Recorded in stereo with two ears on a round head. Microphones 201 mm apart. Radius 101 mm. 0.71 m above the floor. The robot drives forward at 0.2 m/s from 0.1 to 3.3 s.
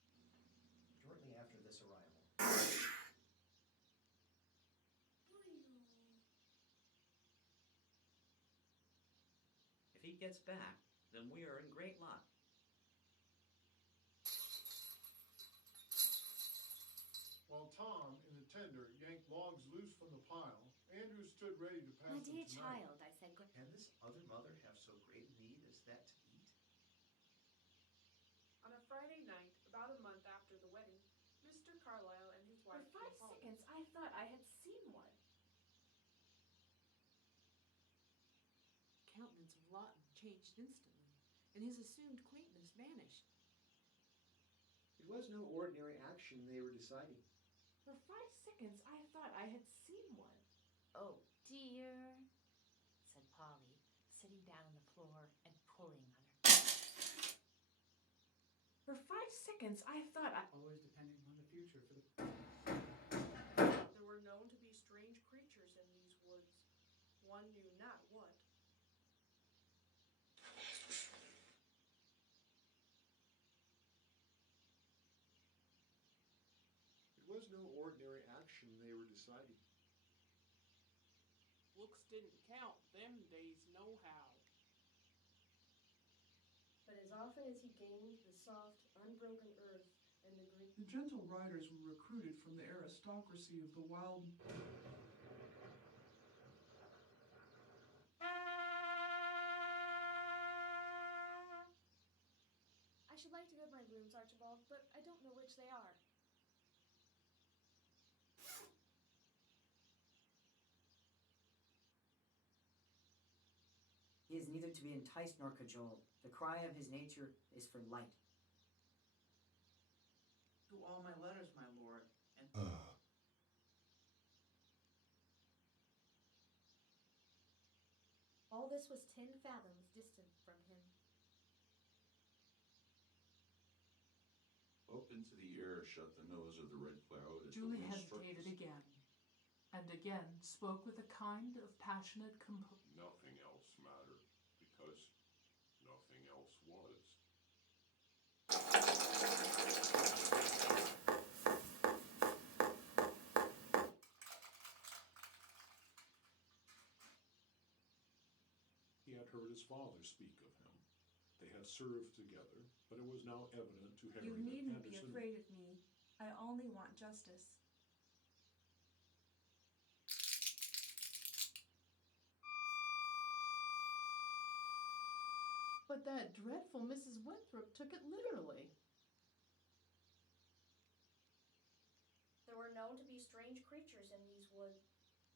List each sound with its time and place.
1.0 s a man speaking: 20° left (ahead or behind), 1.3 m; by 2.3 s 15° left (ahead or behind), 1.4 m
2.4 s a gunshot: 75° right (ahead or behind), 1.8 m; by 3.1 s 70° right (ahead or behind), 1.9 m
5.3 s a child speaking: 60° right (ahead or behind), 2 m
9.9 s a man speaking: 40° left (ahead or behind), 0.8 m
14.2 s a rattle: 15° right (ahead or behind), 0.7 m
17.5 s a man speaking: 55° right (ahead or behind), 2.5 m
22.1 s a woman speaking: 35° right (ahead or behind), 0.6 m
23.5 s a man speaking: 75° right (ahead or behind), 2.5 m
28.6 s a woman speaking: 55° right (ahead or behind), 2 m
32.7 s a woman speaking: 65° right (ahead or behind), 2.5 m
39.1 s a woman speaking: 40° right (ahead or behind), 0.6 m
45.0 s a man speaking: 35° right (ahead or behind), 0.9 m
47.9 s a woman speaking: 35° right (ahead or behind), 0.6 m
50.9 s a woman speaking: 5° left (ahead or behind), 0.6 m
56.4 s breaking glass: 30° right (ahead or behind), 0.6 m
58.9 s a woman speaking: 40° left (ahead or behind), 0.7 m
60.5 s a man speaking: 40° right (ahead or behind), 1.9 m
62.2 s hammering: 40° left (ahead or behind), 0.7 m
63.9 s a woman speaking: 60° right (ahead or behind), 0.9 m
70.4 s a sneeze: 50° right (ahead or behind), 0.9 m
77.2 s a man speaking: 40° right (ahead or behind), 0.7 m
81.8 s a woman speaking: 25° right (ahead or behind), 0.6 m
86.9 s a woman speaking: 30° left (ahead or behind), 1.5 m
90.8 s a woman speaking: 55° right (ahead or behind), 3 m
94.4 s a crack: 65° right (ahead or behind), 2.5 m
98.2 s a trumpet: 25° left (ahead or behind), 0.7 m
103.1 s a woman speaking: 20° right (ahead or behind), 0.6 m
108.4 s a zipper: 50° right (ahead or behind), 1.3 m
114.3 s a man speaking: 15° left (ahead or behind), 1.0 m
120.7 s a woman speaking: 65° right (ahead or behind), 2 m
122.5 s breathing: 25° right (ahead or behind), 0.5 m
128.5 s a woman speaking: 20° right (ahead or behind), 0.8 m
134.9 s a man speaking: 30° right (ahead or behind), 1.7 m
137.5 s a woman speaking: 15° left (ahead or behind), 0.9 m
142.8 s a man speaking: 25° left (ahead or behind), 0.8 m
148.5 s boiling: 60° right (ahead or behind), 1.2 m
149.9 s dripping: 65° right (ahead or behind), 0.6 m
154.0 s crushing: 65° right (ahead or behind), 2.5 m
159.1 s a man speaking: 30° left (ahead or behind), 0.6 m
164.2 s a woman speaking: centre (ahead or behind), 0.8 m
170.1 s crumpling: 5° left (ahead or behind), 0.7 m
172.4 s a violin: 75° left (ahead or behind), 0.6 m
175.9 s a woman speaking: 20° left (ahead or behind), 0.7 m
182.5 s a woman speaking: 10° right (ahead or behind), 1.6 m